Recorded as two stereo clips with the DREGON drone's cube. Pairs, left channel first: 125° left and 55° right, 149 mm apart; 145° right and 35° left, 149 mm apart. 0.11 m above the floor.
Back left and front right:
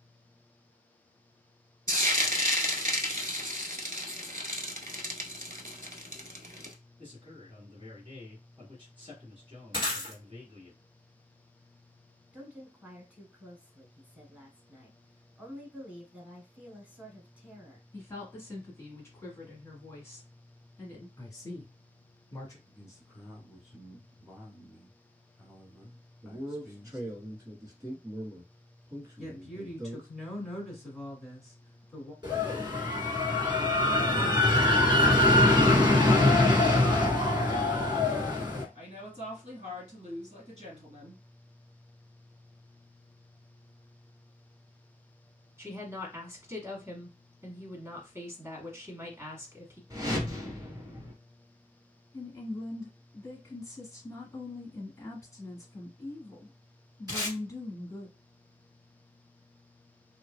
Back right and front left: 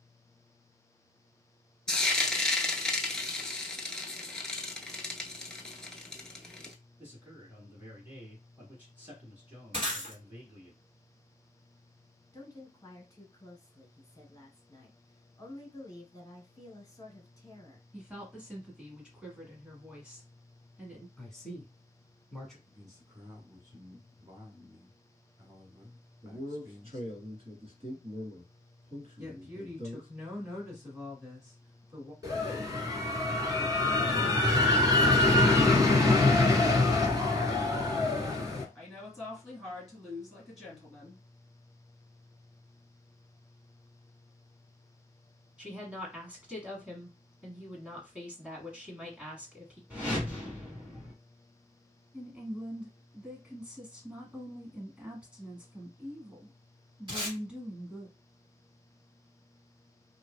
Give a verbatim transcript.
This occurred on the very day on which Septimus Jones began vaguely. Don't inquire too closely, he said last night. Only believe that I feel a sort of terror. He felt the sympathy which quivered in her voice, and it... I see. March against the crowd which environed me, however. The words trailed into a distinct murmur. Yet Beauty took no notice of all this. The wa- I know it's awfully hard to lose like a gentleman. She had not asked it of him, and he would not face that which she might ask if he... In England, they consist not only in abstinence from evil, but in doing good.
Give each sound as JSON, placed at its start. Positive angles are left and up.
{"t": 1.9, "sound": "frying", "azimuth_deg": -60, "distance_m": 0.7}
{"t": 7.0, "sound": "a man speaking", "azimuth_deg": -40, "distance_m": 1.6}
{"t": 9.7, "sound": "breaking glass", "azimuth_deg": -5, "distance_m": 1.6}
{"t": 12.3, "sound": "a woman speaking", "azimuth_deg": -125, "distance_m": 1.1}
{"t": 17.9, "sound": "a woman speaking", "azimuth_deg": 100, "distance_m": 1.3}
{"t": 21.2, "sound": "a man speaking", "azimuth_deg": 130, "distance_m": 1.2}
{"t": 22.7, "sound": "a man speaking", "azimuth_deg": 25, "distance_m": 1.6}
{"t": 26.2, "sound": "a man speaking", "azimuth_deg": 0, "distance_m": 1.6}
{"t": 29.2, "sound": "a woman speaking", "azimuth_deg": 45, "distance_m": 1.6}
{"t": 32.2, "sound": "a scream", "azimuth_deg": -15, "distance_m": 1.9}
{"t": 38.8, "sound": "a woman speaking", "azimuth_deg": -60, "distance_m": 2.0}
{"t": 45.6, "sound": "a woman speaking", "azimuth_deg": -30, "distance_m": 1.1}
{"t": 49.9, "sound": "a whoosh", "azimuth_deg": -35, "distance_m": 1.6}
{"t": 52.1, "sound": "a woman speaking", "azimuth_deg": 105, "distance_m": 1.3}
{"t": 57.1, "sound": "tape being pulled", "azimuth_deg": -5, "distance_m": 1.8}